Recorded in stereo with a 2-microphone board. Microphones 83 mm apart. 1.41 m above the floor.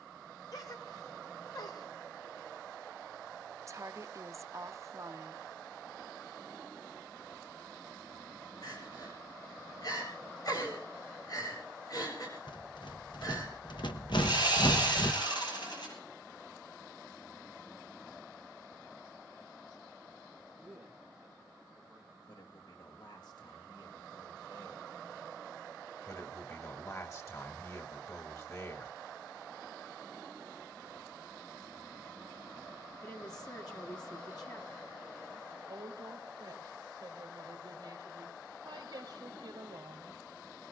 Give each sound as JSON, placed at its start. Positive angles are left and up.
{"t": 0.5, "sound": "a gasp", "side_deg": 50, "distance_m": 1.9}
{"t": 3.7, "sound": "a woman speaking", "side_deg": -40, "distance_m": 0.6}
{"t": 8.6, "sound": "crying", "side_deg": 50, "distance_m": 6.0}
{"t": 12.5, "sound": "a rattle", "side_deg": 70, "distance_m": 0.9}
{"t": 14.1, "sound": "sawing", "side_deg": 65, "distance_m": 8.5}
{"t": 20.6, "sound": "a man speaking", "side_deg": -10, "distance_m": 4.5}
{"t": 22.3, "sound": "a man speaking", "side_deg": 65, "distance_m": 2.5}
{"t": 26.1, "sound": "a man speaking", "side_deg": 40, "distance_m": 2.5}
{"t": 33.0, "sound": "a woman speaking", "side_deg": 55, "distance_m": 2.5}
{"t": 35.7, "sound": "a woman speaking", "side_deg": -55, "distance_m": 3.5}